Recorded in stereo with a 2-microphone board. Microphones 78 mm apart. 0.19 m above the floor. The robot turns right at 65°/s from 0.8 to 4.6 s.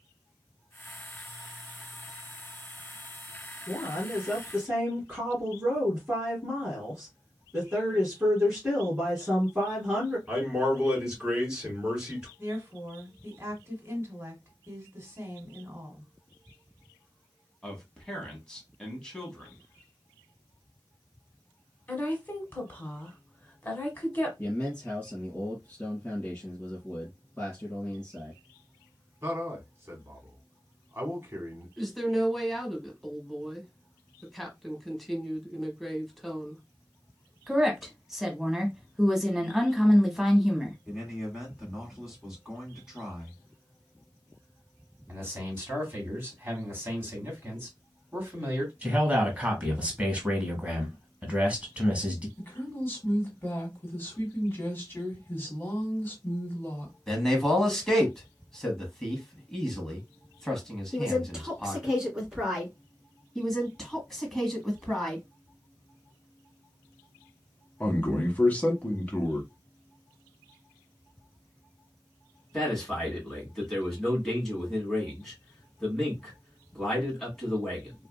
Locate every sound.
3.7 s a woman speaking: 135° left, 2.0 m; by 10.2 s 165° right, 2.0 m
10.3 s a man speaking: 10° right (ahead or behind), 2.5 m
12.4 s a woman speaking: 35° right (ahead or behind), 1.4 m
17.6 s a man speaking: 10° left (ahead or behind), 1.3 m
21.9 s a woman speaking: 20° left (ahead or behind), 1.2 m
24.4 s a man speaking: 25° left (ahead or behind), 2 m
29.2 s a man speaking: 35° right (ahead or behind), 1.2 m
31.8 s a woman speaking: centre (ahead or behind), 1.0 m
37.5 s a woman speaking: 5° right (ahead or behind), 1.1 m
40.9 s a man speaking: 5° right (ahead or behind), 2 m
45.1 s a man speaking: 30° right (ahead or behind), 1.9 m
48.8 s a man speaking: 15° right (ahead or behind), 1.2 m
52.4 s a woman speaking: 30° left (ahead or behind), 1.5 m
57.1 s a man speaking: 5° left (ahead or behind), 1.1 m
60.9 s a woman speaking: 10° right (ahead or behind), 2.0 m
63.4 s a woman speaking: 5° left (ahead or behind), 1.3 m
67.8 s a man speaking: 20° left (ahead or behind), 1.1 m
72.5 s a man speaking: 5° left (ahead or behind), 1.9 m